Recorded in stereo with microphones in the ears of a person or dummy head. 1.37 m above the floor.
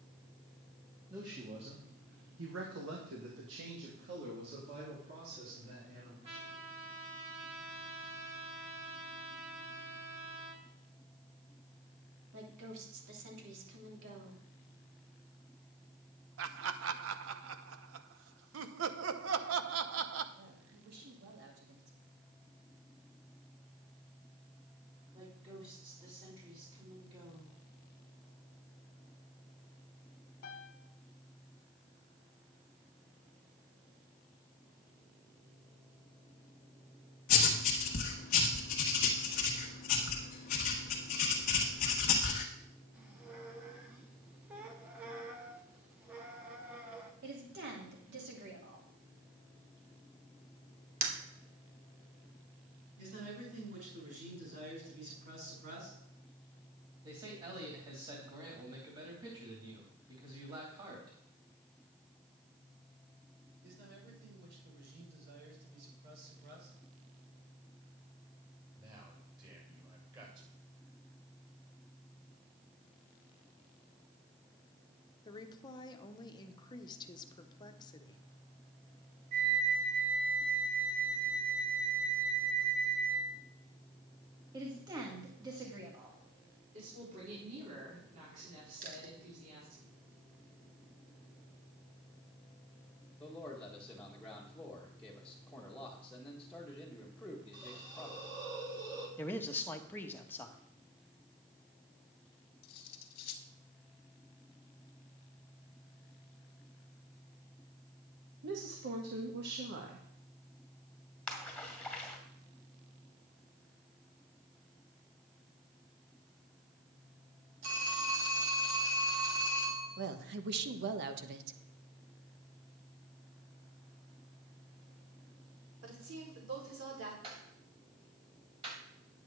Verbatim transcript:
No, she wasn't. He recollected that the change of color was a vital process in that animal. Like ghosts, the centuries come and go. I wish you well out of it. Like ghosts, the centuries come and go. It is damned disagreeable. Is not everything which the regime desires to be suppressed suppressed? They say Elliot has said Grant will make a better pitcher than you, because you lack heart. Is not everything which the regime desires to be suppressed suppressed? Now, damn you, I've got to. The reply only increased his perplexity. It is damned disagreeable. This will bring it nearer, Maxineff said enthusiastically. The Lord let us in on the ground floor, gave us corner lots, and then started in to improve the adjacent property. There is a slight breeze outside. Missus Thornton was shy. Well, I wish you well out of it. But it seems that both his audacity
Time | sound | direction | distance
1.1 | a man speaking | 15° right (ahead or behind) | 1.9 m
6.2 | a trumpet | 30° right (ahead or behind) | 2 m
12.3 | a woman speaking | 80° right | 3 m
16.4 | laughter | 75° right (ahead or behind) | 0.9 m
20.4 | a woman speaking | 60° right (ahead or behind) | 3 m
25.1 | a woman speaking | 30° right (ahead or behind) | 3.5 m
30.4 | a piano | 50° left (ahead or behind) | 0.9 m
37.3 | writing | 45° left (ahead or behind) | 1.3 m
42.9 | a squeak | 10° right (ahead or behind) | 0.9 m
47.2 | a woman speaking | 60° right (ahead or behind) | 2.5 m
51.0 | breaking glass | 50° right (ahead or behind) | 3 m
53.0 | a man speaking | 50° right (ahead or behind) | 5.5 m
57.0 | a man speaking | 35° right (ahead or behind) | 3 m
63.6 | a man speaking | 70° right (ahead or behind) | 6 m
68.8 | a man speaking | 25° right (ahead or behind) | 7 m
75.2 | a woman speaking | 30° left (ahead or behind) | 1.2 m
79.3 | a flute | 55° right (ahead or behind) | 1.5 m
84.5 | a woman speaking | 20° right (ahead or behind) | 1.7 m
86.7 | a woman speaking | 50° right (ahead or behind) | 4.5 m
88.8 | chewing | 55° right (ahead or behind) | 2 m
93.2 | a man speaking | 10° left (ahead or behind) | 1.5 m
97.5 | a hiss | 25° right (ahead or behind) | 3.5 m
99.2 | a man speaking | 10° left (ahead or behind) | 1.3 m
102.6 | cutlery clinking | 55° left (ahead or behind) | 1.2 m
108.4 | a woman speaking | 65° right (ahead or behind) | 1.4 m
111.3 | a splash | 5° left (ahead or behind) | 2.5 m
117.6 | a phone ringing | 85° right | 5.5 m
120.0 | a woman speaking | 65° right (ahead or behind) | 1.2 m
125.8 | a woman speaking | 70° right (ahead or behind) | 5 m
127.2 | a clap | 35° right (ahead or behind) | 7.5 m